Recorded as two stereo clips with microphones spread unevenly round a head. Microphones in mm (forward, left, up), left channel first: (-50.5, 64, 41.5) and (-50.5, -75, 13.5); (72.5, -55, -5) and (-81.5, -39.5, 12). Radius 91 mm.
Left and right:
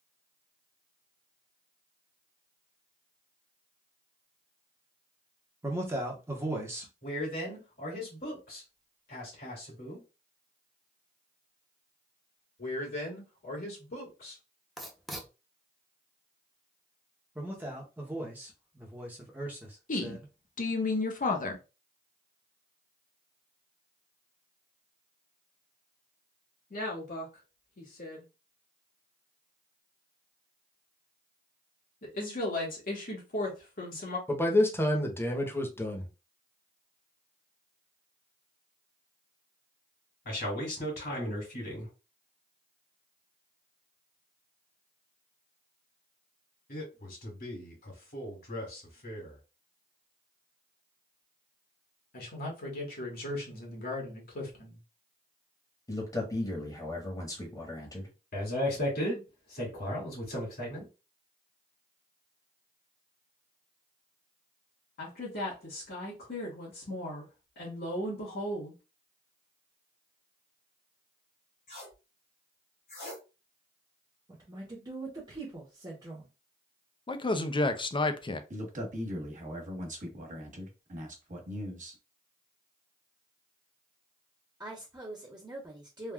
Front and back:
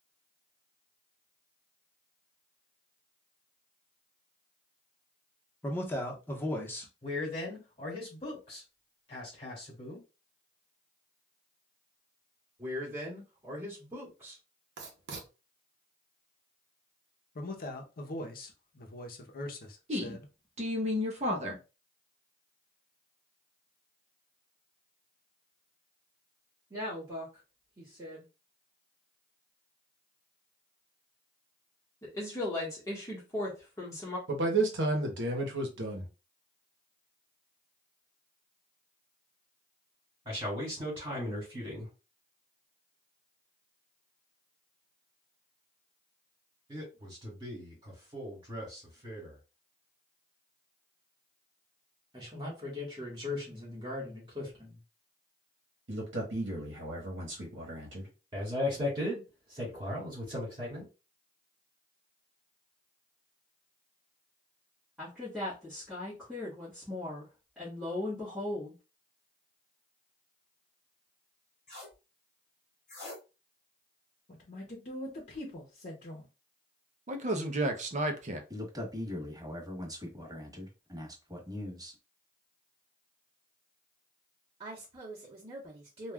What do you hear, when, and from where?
5.6 s a man speaking: 60° right, 0.9 m
7.0 s a man speaking: 55° left, 1.9 m
12.6 s a man speaking: 90° left, 1.6 m
14.8 s writing: straight behind, 0.7 m
17.4 s a man speaking: 15° right, 0.7 m
19.9 s a woman speaking: 120° left, 0.7 m
26.7 s a woman speaking: 105° left, 1.7 m
32.0 s a woman speaking: 60° left, 1.2 m
34.3 s a man speaking: 170° left, 0.9 m
40.2 s a man speaking: 105° left, 2.0 m
46.7 s a man speaking: 105° left, 2.0 m
52.1 s a man speaking: 105° left, 1.4 m
55.9 s a man speaking: 160° left, 1.0 m
58.3 s a man speaking: 105° left, 1.9 m
65.0 s a woman speaking: 85° left, 1.2 m
71.7 s tape being pulled: 55° left, 2.0 m
74.3 s a woman speaking: 35° right, 0.8 m
77.1 s a man speaking: 145° left, 0.5 m
78.5 s a man speaking: 115° right, 1.3 m
84.6 s a woman speaking: 135° right, 1.1 m